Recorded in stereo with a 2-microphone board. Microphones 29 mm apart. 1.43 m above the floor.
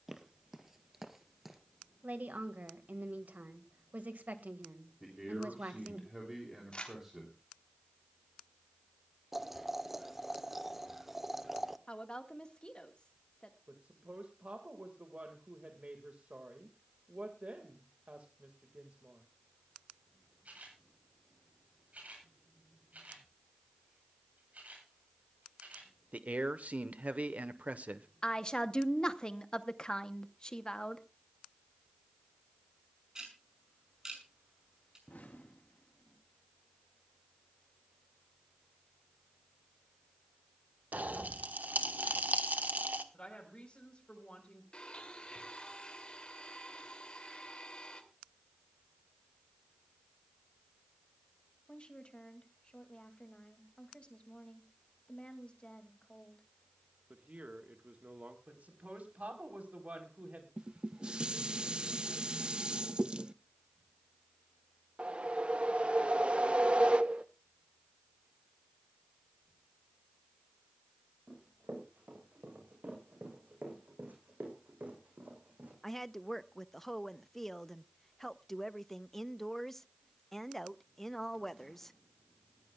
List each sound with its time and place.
0.1 s footsteps: 15° right (ahead or behind), 1.8 m; by 1.6 s 5° right (ahead or behind), 1.4 m
2.0 s a woman speaking: 70° right (ahead or behind), 1.8 m
5.0 s a man speaking: 15° right (ahead or behind), 3 m
6.7 s crumpling: 35° left (ahead or behind), 3.5 m
9.3 s boiling: 10° right (ahead or behind), 0.8 m
11.9 s a woman speaking: 35° left (ahead or behind), 1.6 m
13.7 s a woman speaking: 55° right (ahead or behind), 1.9 m
20.4 s a camera shutter: 55° right (ahead or behind), 9.5 m
26.1 s a man speaking: 60° right (ahead or behind), 1.0 m
28.2 s a woman speaking: 30° left (ahead or behind), 0.8 m
33.1 s ticking: 20° right (ahead or behind), 6.5 m
35.1 s an explosion: 70° left (ahead or behind), 3 m
40.9 s a pop: 70° right (ahead or behind), 1.2 m
43.1 s a woman speaking: 35° left (ahead or behind), 4 m
44.7 s a blender: 35° left (ahead or behind), 2.5 m
51.7 s a woman speaking: 35° left (ahead or behind), 2.5 m
57.1 s a man speaking: 55° right (ahead or behind), 1.4 m
58.5 s a woman speaking: 60° right (ahead or behind), 4 m
60.6 s dishes clattering: 30° right (ahead or behind), 0.5 m
65.0 s a whoosh: 40° right (ahead or behind), 0.7 m
71.3 s running footsteps: 70° right (ahead or behind), 7 m
75.8 s a woman speaking: 10° left (ahead or behind), 0.5 m